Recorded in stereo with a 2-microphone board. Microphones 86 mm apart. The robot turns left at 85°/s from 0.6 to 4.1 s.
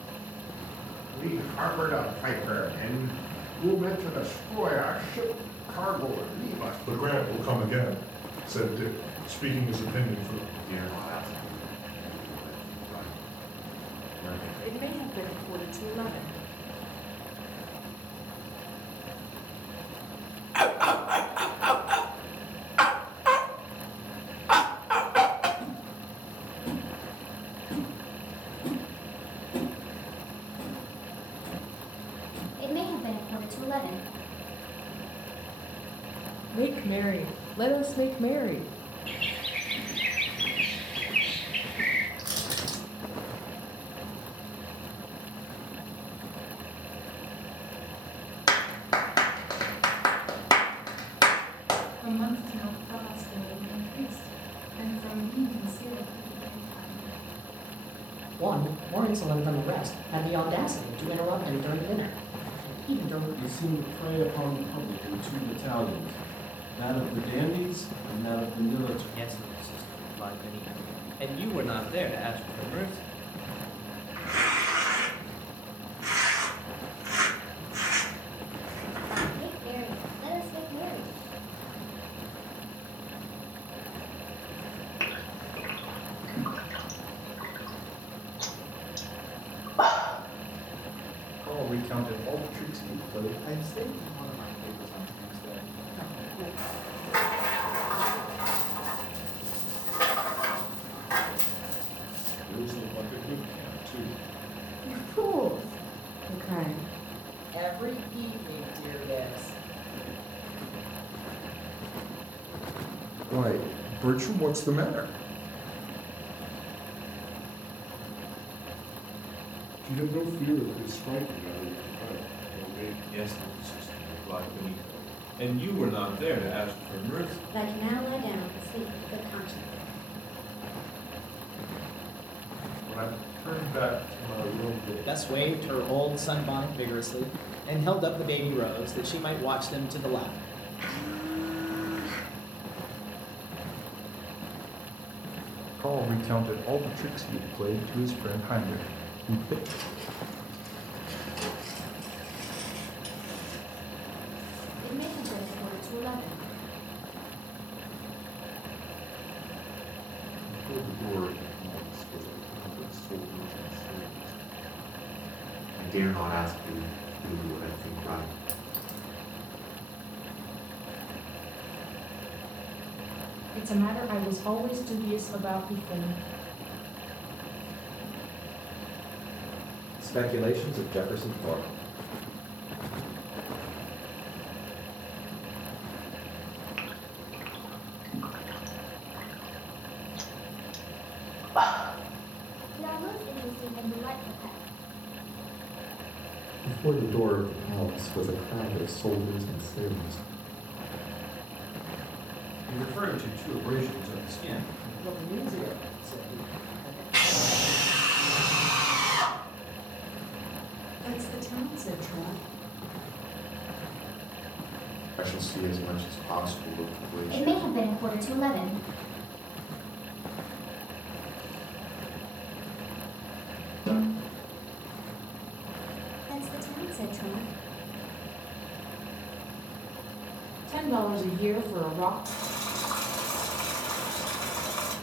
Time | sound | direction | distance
1.1 | a man speaking | 115° right | 1.4 m
6.9 | a man speaking | 45° right (ahead or behind) | 1.5 m
10.5 | a man speaking | 30° left (ahead or behind) | 1.5 m
14.6 | a woman speaking | 35° left (ahead or behind) | 0.8 m
20.5 | a dog barking | 10° right (ahead or behind) | 0.6 m
25.6 | a whoosh | 70° left (ahead or behind) | 1.0 m
32.6 | a woman speaking | 60° left (ahead or behind) | 1.4 m
36.5 | a woman speaking | 60° left (ahead or behind) | 0.6 m
39.1 | a bird | 10° left (ahead or behind) | 0.5 m
42.2 | crushing | 55° right (ahead or behind) | 1.6 m
48.5 | a clap | 55° left (ahead or behind) | 0.8 m
52.0 | a woman speaking | 35° left (ahead or behind) | 2 m
58.4 | a man speaking | 65° right (ahead or behind) | 1.0 m
63.4 | a man speaking | 85° left | 1.1 m
69.1 | a man speaking | 20° left (ahead or behind) | 0.7 m
74.2 | tearing paper | 40° right (ahead or behind) | 1.3 m
79.3 | a woman speaking | 80° right | 1.2 m
85.0 | a gasp | 40° left (ahead or behind) | 1.0 m
91.4 | a man speaking | 5° right (ahead or behind) | 2 m
93.4 | a man speaking | 55° left (ahead or behind) | 1.1 m
96.6 | a rattle | 30° left (ahead or behind) | 2 m
102.5 | a man speaking | 55° left (ahead or behind) | 0.8 m
104.8 | a woman speaking | 5° right (ahead or behind) | 0.6 m
107.5 | a woman speaking | 60° right (ahead or behind) | 1.0 m
113.3 | a man speaking | 30° right (ahead or behind) | 0.6 m
119.8 | a man speaking | 25° left (ahead or behind) | 1.1 m
123.1 | a man speaking | 15° left (ahead or behind) | 1.8 m
127.5 | a woman speaking | 75° left (ahead or behind) | 1.0 m
132.9 | a man speaking | 30° left (ahead or behind) | 2.5 m
135.1 | a man speaking | 60° left (ahead or behind) | 0.6 m
140.8 | a blender | 10° right (ahead or behind) | 1.6 m
145.8 | a man speaking | 50° right (ahead or behind) | 0.5 m
149.7 | footsteps | 5° right (ahead or behind) | 1.3 m
154.8 | a woman speaking | 60° right (ahead or behind) | 0.8 m
160.5 | a man speaking | 45° left (ahead or behind) | 0.9 m
165.8 | a man speaking | 40° right (ahead or behind) | 1.4 m
168.5 | a clink | 15° left (ahead or behind) | 0.6 m
173.6 | a woman speaking | 30° right (ahead or behind) | 0.8 m
180.0 | a man speaking | 35° left (ahead or behind) | 0.8 m
186.8 | a gasp | 10° right (ahead or behind) | 0.7 m
192.8 | a woman speaking | 15° left (ahead or behind) | 0.8 m
196.6 | a man speaking | 70° left (ahead or behind) | 1.0 m
202.7 | a man speaking | 5° left (ahead or behind) | 1.9 m
205.0 | a man speaking | 30° right (ahead or behind) | 0.9 m
207.1 | a scream | 30° right (ahead or behind) | 1.2 m
211.0 | a woman speaking | 40° left (ahead or behind) | 1.7 m
215.2 | a man speaking | 65° left (ahead or behind) | 0.9 m
217.3 | a woman speaking | 40° left (ahead or behind) | 2 m
223.9 | a snare drum | 45° left (ahead or behind) | 1.9 m
226.3 | a woman speaking | 35° left (ahead or behind) | 0.9 m
230.7 | a woman speaking | 65° right (ahead or behind) | 1.0 m
232.2 | boiling | 45° left (ahead or behind) | 1.2 m